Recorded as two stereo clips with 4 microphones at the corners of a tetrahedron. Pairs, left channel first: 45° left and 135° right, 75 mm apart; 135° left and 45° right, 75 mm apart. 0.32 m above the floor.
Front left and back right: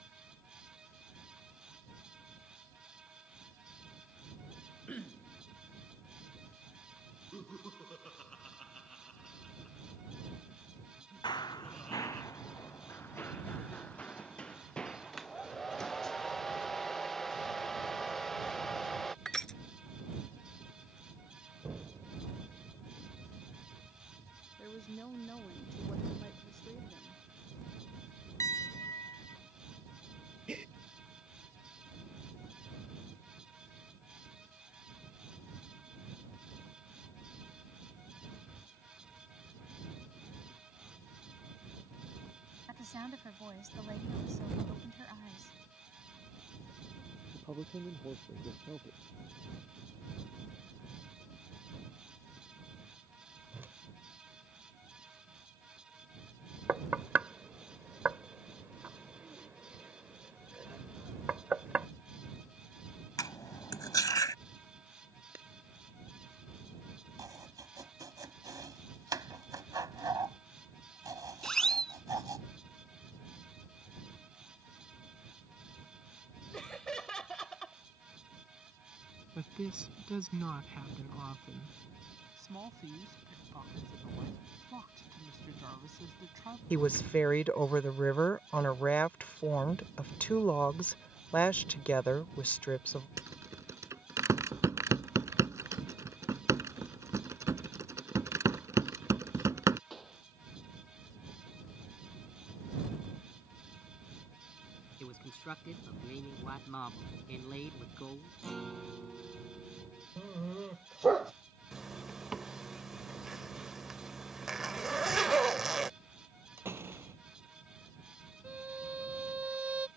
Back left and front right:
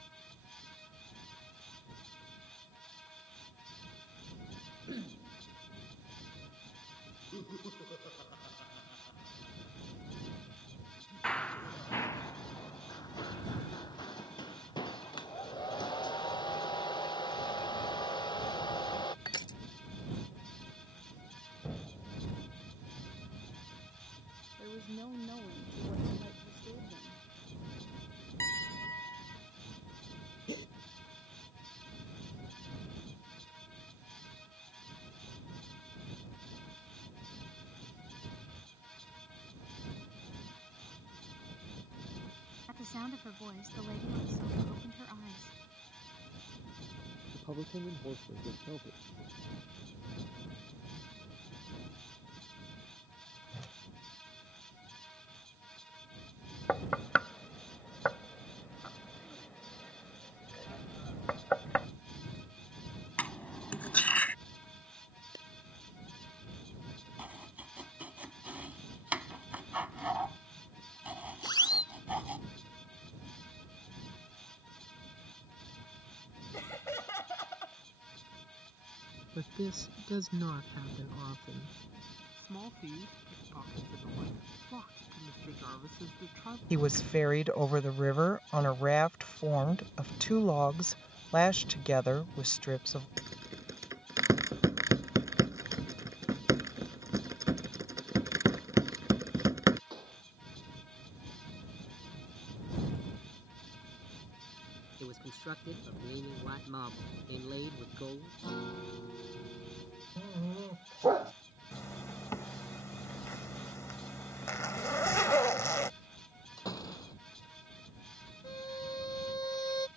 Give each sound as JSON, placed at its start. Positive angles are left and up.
{"t": 4.9, "sound": "throat clearing", "azimuth_deg": -25}
{"t": 7.3, "sound": "laughter", "azimuth_deg": 125}
{"t": 11.2, "sound": "running footsteps", "azimuth_deg": 55}
{"t": 15.1, "sound": "a hair dryer", "azimuth_deg": 130}
{"t": 19.2, "sound": "crushing", "azimuth_deg": 130}
{"t": 21.6, "sound": "an explosion", "azimuth_deg": -155}
{"t": 24.6, "sound": "a woman speaking", "azimuth_deg": -40}
{"t": 28.4, "sound": "a piano", "azimuth_deg": 85}
{"t": 30.5, "sound": "a gasp", "azimuth_deg": 150}
{"t": 38.5, "sound": "breathing", "azimuth_deg": -45}
{"t": 42.7, "sound": "a woman speaking", "azimuth_deg": -95}
{"t": 47.3, "sound": "a man speaking", "azimuth_deg": -65}
{"t": 53.5, "sound": "a whoosh", "azimuth_deg": -135}
{"t": 56.7, "sound": "knocking", "azimuth_deg": -170}
{"t": 63.2, "sound": "cutlery clinking", "azimuth_deg": 70}
{"t": 65.3, "sound": "a clap", "azimuth_deg": -75}
{"t": 67.2, "sound": "chopping", "azimuth_deg": -110}
{"t": 71.4, "sound": "a siren", "azimuth_deg": 130}
{"t": 76.5, "sound": "laughter", "azimuth_deg": 120}
{"t": 79.3, "sound": "a woman speaking", "azimuth_deg": -60}
{"t": 82.4, "sound": "a woman speaking", "azimuth_deg": -105}
{"t": 86.7, "sound": "a woman speaking", "azimuth_deg": 80}
{"t": 93.2, "sound": "a rattle", "azimuth_deg": -85}
{"t": 99.9, "sound": "a pop", "azimuth_deg": -45}
{"t": 105.0, "sound": "a man speaking", "azimuth_deg": -25}
{"t": 108.4, "sound": "a guitar", "azimuth_deg": 130}
{"t": 110.2, "sound": "a dog barking", "azimuth_deg": -50}
{"t": 111.7, "sound": "a zipper", "azimuth_deg": 145}
{"t": 116.6, "sound": "a door slam", "azimuth_deg": 170}
{"t": 118.4, "sound": "a violin", "azimuth_deg": 155}